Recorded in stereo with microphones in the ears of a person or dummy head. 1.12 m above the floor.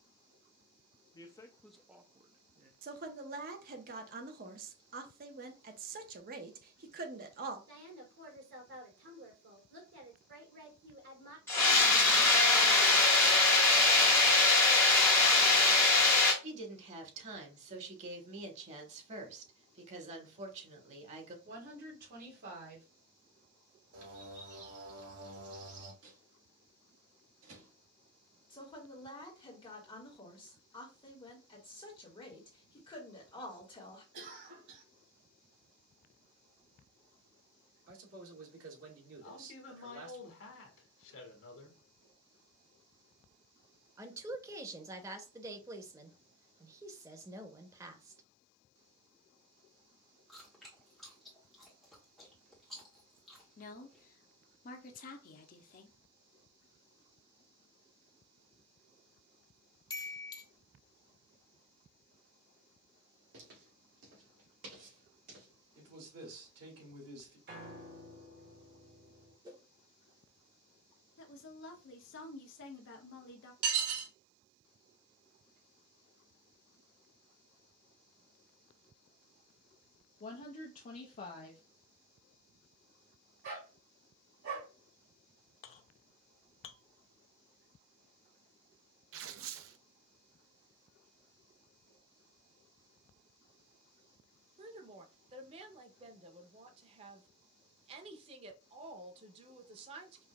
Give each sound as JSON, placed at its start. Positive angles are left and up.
{"t": 1.1, "sound": "a man speaking", "side_deg": 20, "distance_m": 0.7}
{"t": 2.8, "sound": "a woman speaking", "side_deg": -50, "distance_m": 0.8}
{"t": 7.7, "sound": "a woman speaking", "side_deg": -80, "distance_m": 3.0}
{"t": 11.5, "sound": "a scream", "side_deg": 10, "distance_m": 1.3}
{"t": 16.4, "sound": "a woman speaking", "side_deg": -35, "distance_m": 1.2}
{"t": 21.4, "sound": "a woman speaking", "side_deg": -70, "distance_m": 2.0}
{"t": 23.9, "sound": "a bird", "side_deg": -80, "distance_m": 3.5}
{"t": 26.0, "sound": "a microwave", "side_deg": -85, "distance_m": 1.7}
{"t": 28.5, "sound": "a woman speaking", "side_deg": 20, "distance_m": 1.7}
{"t": 34.1, "sound": "a cough", "side_deg": -60, "distance_m": 2.5}
{"t": 37.9, "sound": "a man speaking", "side_deg": -65, "distance_m": 1.6}
{"t": 39.2, "sound": "a man speaking", "side_deg": 70, "distance_m": 1.5}
{"t": 44.0, "sound": "a woman speaking", "side_deg": -15, "distance_m": 0.7}
{"t": 50.3, "sound": "chewing", "side_deg": 0, "distance_m": 1.3}
{"t": 53.6, "sound": "a woman speaking", "side_deg": 45, "distance_m": 0.8}
{"t": 59.9, "sound": "a chime", "side_deg": 20, "distance_m": 0.6}
{"t": 63.3, "sound": "footsteps", "side_deg": -65, "distance_m": 2.5}
{"t": 65.8, "sound": "a man speaking", "side_deg": -75, "distance_m": 3.0}
{"t": 67.5, "sound": "a piano", "side_deg": -55, "distance_m": 1.5}
{"t": 69.4, "sound": "a whoosh", "side_deg": -20, "distance_m": 0.9}
{"t": 71.2, "sound": "a woman speaking", "side_deg": 65, "distance_m": 0.9}
{"t": 73.6, "sound": "dishes clattering", "side_deg": -75, "distance_m": 0.9}
{"t": 80.2, "sound": "a woman speaking", "side_deg": 40, "distance_m": 0.7}
{"t": 83.4, "sound": "a dog barking", "side_deg": -65, "distance_m": 2.0}
{"t": 85.6, "sound": "a clink", "side_deg": 40, "distance_m": 0.5}
{"t": 89.1, "sound": "tearing paper", "side_deg": -65, "distance_m": 0.5}
{"t": 94.6, "sound": "a woman speaking", "side_deg": -30, "distance_m": 0.7}